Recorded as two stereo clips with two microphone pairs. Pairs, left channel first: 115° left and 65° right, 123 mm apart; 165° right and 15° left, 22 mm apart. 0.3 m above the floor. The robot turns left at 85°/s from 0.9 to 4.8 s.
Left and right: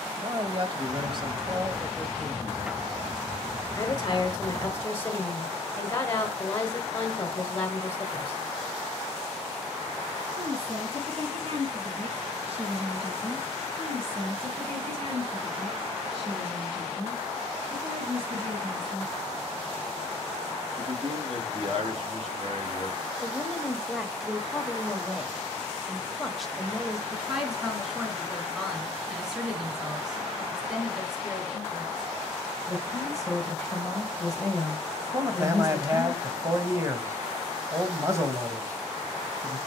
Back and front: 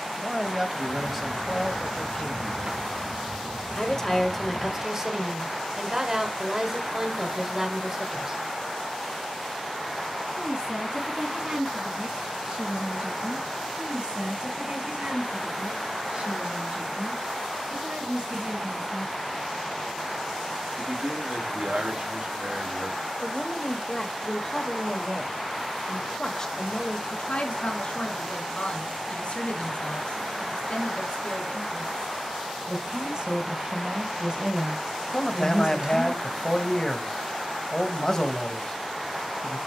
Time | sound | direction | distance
0.2 | a man speaking | 60° right | 1.2 m
3.8 | a woman speaking | 150° left | 1.1 m
10.3 | a woman speaking | 35° right | 2.5 m
13.8 | a woman speaking | 25° right | 6.5 m
20.8 | a man speaking | 30° right | 4.5 m
23.2 | a woman speaking | 150° right | 1.3 m
27.1 | a woman speaking | 150° right | 3.5 m
32.7 | a woman speaking | 25° left | 1.7 m
35.1 | a man speaking | 115° right | 1.4 m